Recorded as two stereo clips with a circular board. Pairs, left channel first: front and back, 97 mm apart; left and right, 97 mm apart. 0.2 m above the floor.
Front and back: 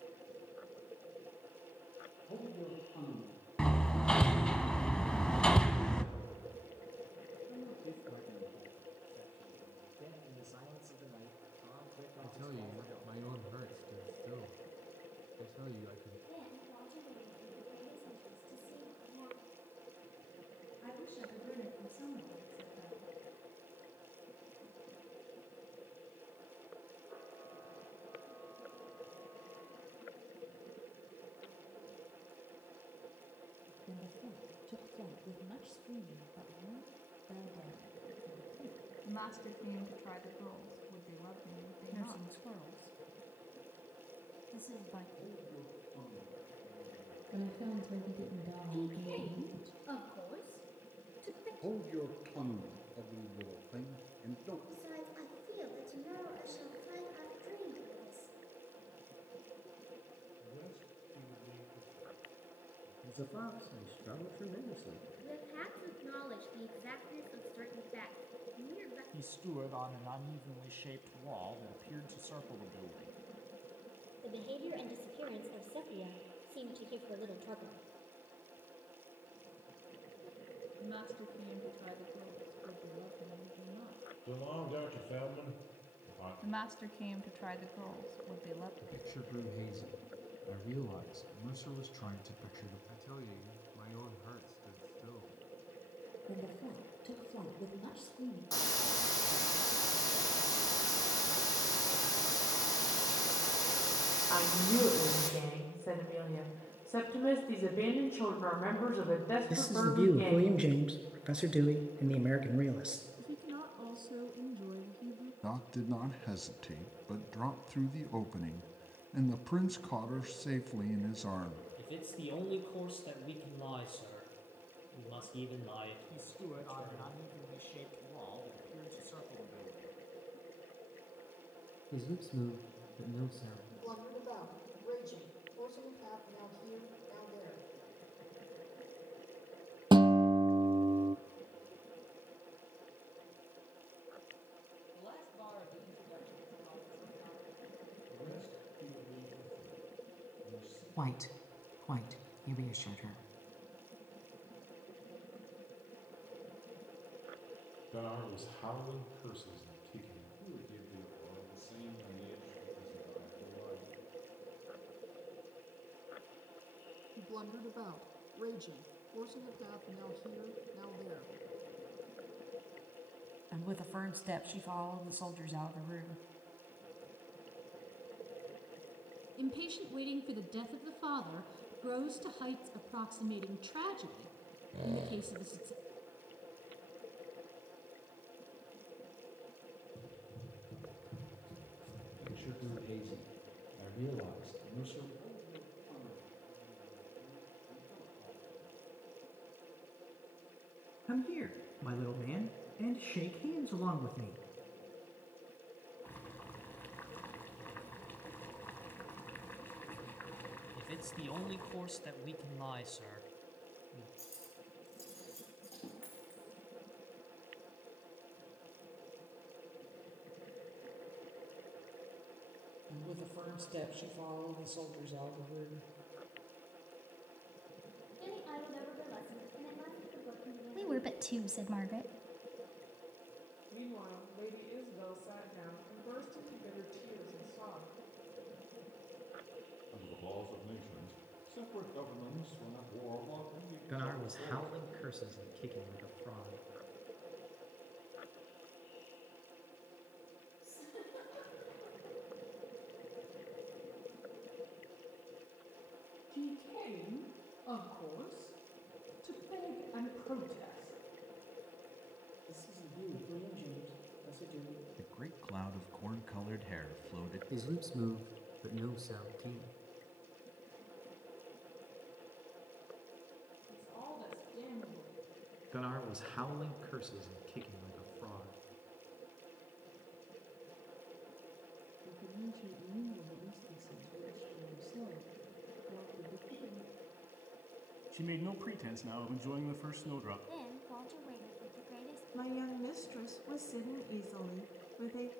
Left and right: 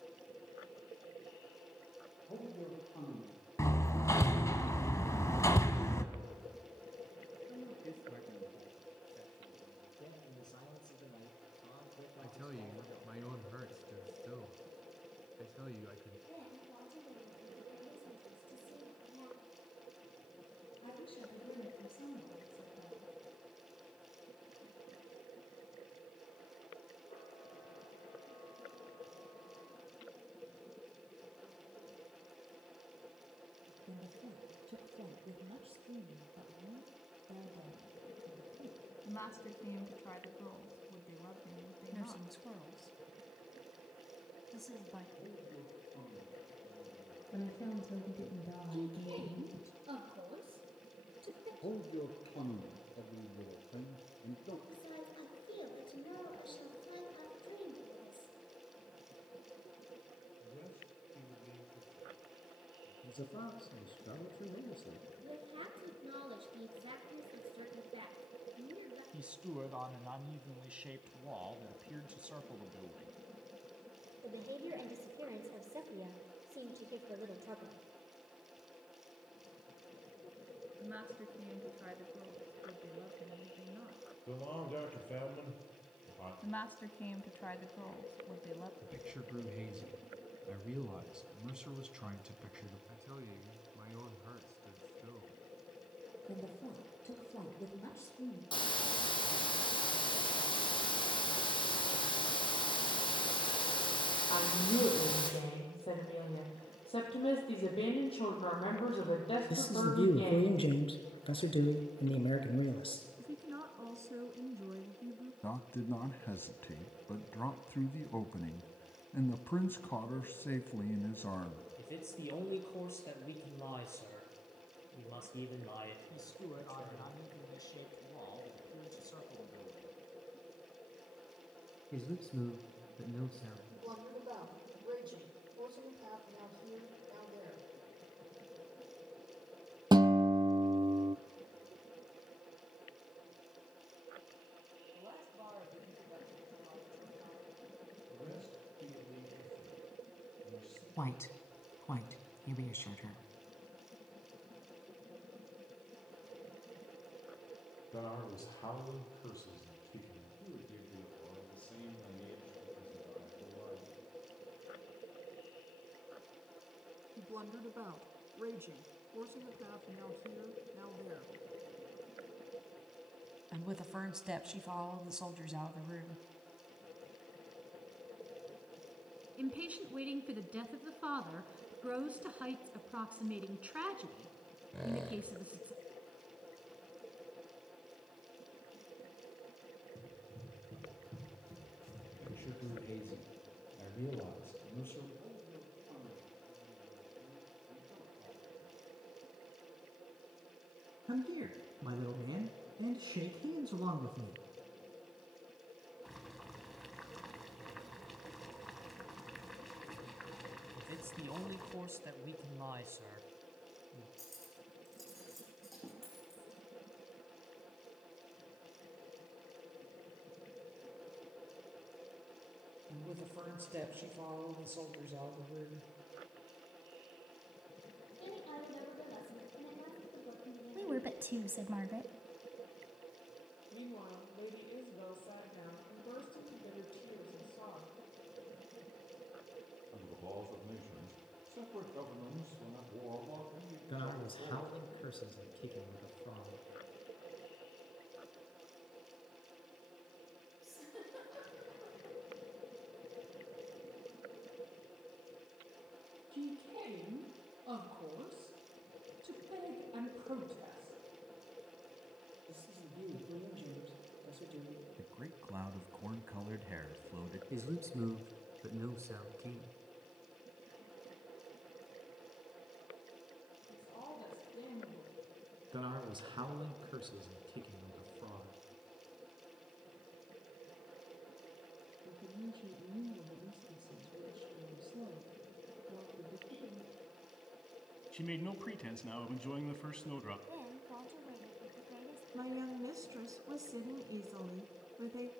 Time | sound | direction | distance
2.3 | a man speaking | 35° left | 8.5 m
3.6 | hammering | 75° left | 1.3 m
7.5 | a man speaking | 25° left | 4 m
10.0 | a man speaking | 125° left | 3 m
12.2 | a man speaking | straight behind | 2 m
16.3 | a woman speaking | 20° left | 5 m
20.8 | a woman speaking | 70° left | 4 m
27.1 | a camera shutter | 70° left | 6 m
33.9 | a woman speaking | 95° right | 4 m
39.0 | a woman speaking | 40° left | 1.9 m
41.9 | a woman speaking | 5° left | 1.5 m
45.2 | a man speaking | 30° left | 6.5 m
47.3 | a woman speaking | 145° left | 3 m
48.7 | a woman speaking | 70° right | 4 m
51.6 | a man speaking | 90° left | 3 m
54.7 | a woman speaking | 120° left | 4 m
60.4 | a man speaking | 20° left | 5 m
63.0 | a man speaking | 70° left | 2.5 m
65.2 | a woman speaking | 75° right | 3.5 m
69.1 | a man speaking | 155° right | 1.1 m
74.2 | a woman speaking | 150° right | 4.5 m
80.8 | a woman speaking | 160° right | 3 m
84.3 | a man speaking | 15° left | 5 m
86.4 | a woman speaking | 60° left | 1.0 m
88.8 | a man speaking | 15° right | 1.9 m
92.9 | a man speaking | 40° right | 1.9 m
96.3 | a woman speaking | 25° left | 4.5 m
98.5 | a hiss | 55° left | 3.5 m
104.3 | a woman speaking | 65° left | 6.5 m
109.5 | a man speaking | 100° left | 3 m
113.2 | a woman speaking | 150° right | 2.0 m
115.4 | a man speaking | 90° left | 1.1 m
121.8 | a man speaking | 25° left | 4 m
126.1 | a man speaking | 60° left | 2 m
131.9 | a man speaking | 10° left | 1.8 m
133.7 | a woman speaking | 50° right | 8.5 m
139.9 | a guitar | 135° right | 1.0 m
144.9 | a woman speaking | 25° right | 4 m
148.1 | a man speaking | 5° left | 7 m
151.0 | a woman speaking | 40° left | 1.5 m
157.9 | a man speaking | 35° left | 5.5 m
160.4 | a man speaking | 10° left | 6.5 m
167.2 | a woman speaking | 150° right | 1.7 m
173.5 | a woman speaking | 160° right | 1.5 m
179.4 | a woman speaking | 165° right | 1.8 m
184.7 | a squeak | 175° left | 3 m
189.9 | running footsteps | 40° right | 6 m
192.1 | a man speaking | 20° left | 5 m
195.2 | a man speaking | 40° right | 9 m
201.1 | a man speaking | 70° right | 1.5 m
206.1 | boiling | straight ahead | 1.3 m
210.8 | a man speaking | 80° right | 1.1 m
214.2 | cutlery clinking | straight ahead | 6.5 m
216.0 | a dropped coin | 80° left | 6 m
222.9 | a woman speaking | 160° right | 4 m
228.2 | a woman speaking | 80° left | 7 m
230.8 | a woman speaking | 110° right | 1.3 m
233.7 | a woman speaking | 55° left | 5 m
239.9 | a man speaking | 30° right | 6 m
243.9 | a man speaking | 100° left | 2.5 m
250.6 | a giggle | straight ahead | 7.5 m
256.3 | a woman speaking | 55° right | 6.5 m
262.5 | a man speaking | 65° right | 5.5 m
265.0 | a man speaking | 70° right | 1.2 m
267.5 | a man speaking | 145° right | 1.8 m
273.7 | a woman speaking | 45° left | 5.5 m
275.7 | a man speaking | 100° right | 2.5 m
282.1 | a woman speaking | 130° right | 3.5 m
286.5 | laughter | 70° right | 6 m
288.1 | a man speaking | 165° left | 1.6 m
290.5 | a woman speaking | 80° right | 1.5 m
292.3 | a woman speaking | 45° right | 2 m